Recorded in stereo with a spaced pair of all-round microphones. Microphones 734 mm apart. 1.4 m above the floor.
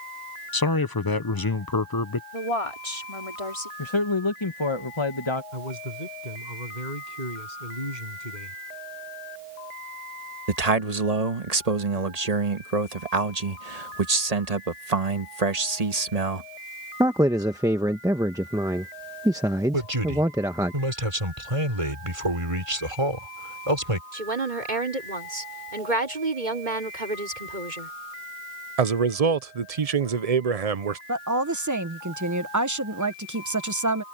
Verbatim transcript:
Sorry for that, resumed Perker, but... The watch, murmured Darcy. We're certainly looking for it, replied the doctor. I was the victim of a very curious illusion today. The tide was low, exposing a luxuriant growth of algae, which sent up a fine, fresh sea smell. Chocolate is a favorite beverage of mine. Besides, but Judy, I wanted a hot... we must have some plan laid before we reach the hall, else my... She went on her errand at once, and gradually the young man recovered his composure. As a result, the teachings of Abraham were... But all the same, he continued, I shouldn't like to keep such a sum...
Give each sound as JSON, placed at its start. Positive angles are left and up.
{"t": 0.5, "sound": "a man speaking", "side_deg": 30}
{"t": 2.3, "sound": "a woman speaking", "side_deg": 50}
{"t": 3.8, "sound": "a man speaking", "side_deg": 40}
{"t": 5.5, "sound": "a man speaking", "side_deg": -75}
{"t": 10.5, "sound": "a man speaking", "side_deg": -60}
{"t": 17.0, "sound": "a man speaking", "side_deg": -5}
{"t": 19.7, "sound": "a man speaking", "side_deg": -45}
{"t": 24.1, "sound": "a woman speaking", "side_deg": -85}
{"t": 28.8, "sound": "a man speaking", "side_deg": -55}
{"t": 31.1, "sound": "a woman speaking", "side_deg": -25}